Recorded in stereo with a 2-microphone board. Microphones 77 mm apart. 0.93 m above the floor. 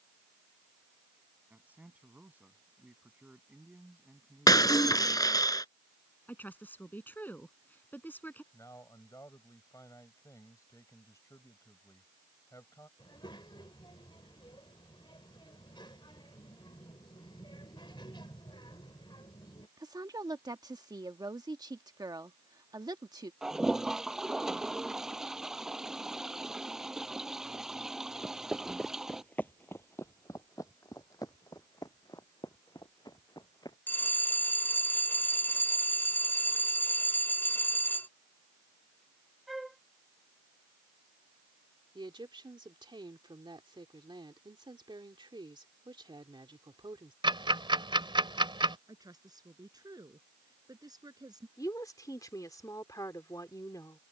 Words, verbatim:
At Santa Rosa, we procured Indians and Canadians. I trust this will be true, but this work... Now, undoubtedly finite things, taken distributively, have... Con Cassandra looked up to see a rosy-cheeked girl, a little too... The Egyptians obtained from that sacred land incense-bearing trees, which had magical potency. I trust this will be true, but this work has... You must teach me a small part of what you know.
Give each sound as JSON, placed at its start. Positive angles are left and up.
{"t": 1.5, "sound": "a man speaking", "side_deg": -20}
{"t": 4.5, "sound": "breaking glass", "side_deg": 50}
{"t": 6.3, "sound": "a woman speaking", "side_deg": 20}
{"t": 8.5, "sound": "a man speaking", "side_deg": 40}
{"t": 13.0, "sound": "a child speaking", "side_deg": 75}
{"t": 19.8, "sound": "a woman speaking", "side_deg": -55}
{"t": 23.4, "sound": "a toilet flushing", "side_deg": -5}
{"t": 28.2, "sound": "footsteps", "side_deg": -20}
{"t": 33.9, "sound": "a bell", "side_deg": 25}
{"t": 39.5, "sound": "a flute", "side_deg": 0}
{"t": 42.0, "sound": "a woman speaking", "side_deg": -75}
{"t": 47.2, "sound": "ticking", "side_deg": -90}
{"t": 48.9, "sound": "a woman speaking", "side_deg": -55}
{"t": 51.6, "sound": "a woman speaking", "side_deg": 45}